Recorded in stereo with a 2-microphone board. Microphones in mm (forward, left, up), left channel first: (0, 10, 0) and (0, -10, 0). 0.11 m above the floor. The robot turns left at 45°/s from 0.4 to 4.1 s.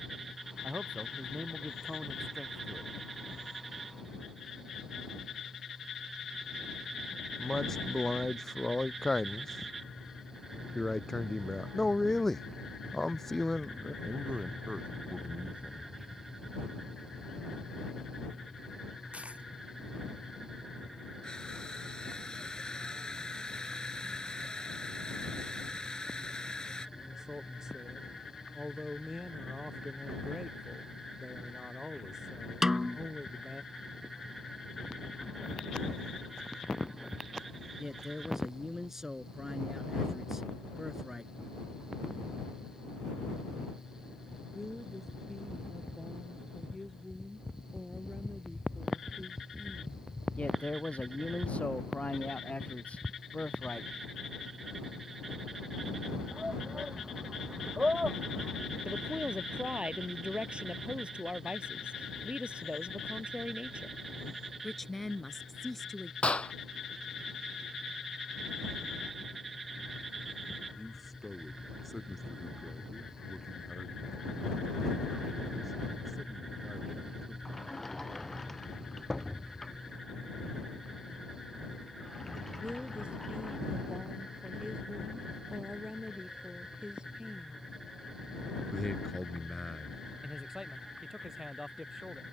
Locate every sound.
0.6 s a man speaking: 95° right; by 2.9 s 165° left
7.4 s a man speaking: 15° left (ahead or behind)
14.0 s a man speaking: 70° right (ahead or behind)
19.1 s a dropped coin: 80° right
21.2 s crushing: 40° left (ahead or behind)
27.0 s a man speaking: 30° right (ahead or behind)
32.6 s a snare drum: 25° right (ahead or behind)
37.8 s a man speaking: 20° right (ahead or behind)
44.5 s a woman speaking: 5° right (ahead or behind)
50.4 s a man speaking: 80° left
56.3 s a shout: 50° right (ahead or behind)
58.9 s a woman speaking: 60° right (ahead or behind)
64.6 s a woman speaking: 10° left (ahead or behind)
66.2 s a clap: 70° left (ahead or behind)
70.8 s a man speaking: 5° left (ahead or behind)
77.5 s a sliding door: 15° left (ahead or behind)
82.6 s a woman speaking: 50° right (ahead or behind)
88.7 s a man speaking: 20° left (ahead or behind)
90.2 s a man speaking: 20° right (ahead or behind)